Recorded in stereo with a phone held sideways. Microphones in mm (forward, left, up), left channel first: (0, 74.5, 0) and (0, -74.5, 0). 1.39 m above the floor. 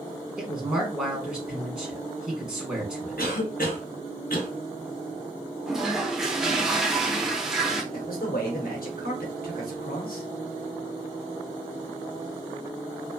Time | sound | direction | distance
0.4 | a woman speaking | 5° right (ahead or behind) | 1.7 m
3.2 | a cough | 80° left | 1.4 m
5.7 | a toilet flushing | 5° right (ahead or behind) | 0.6 m
7.9 | a man speaking | 80° left | 1.3 m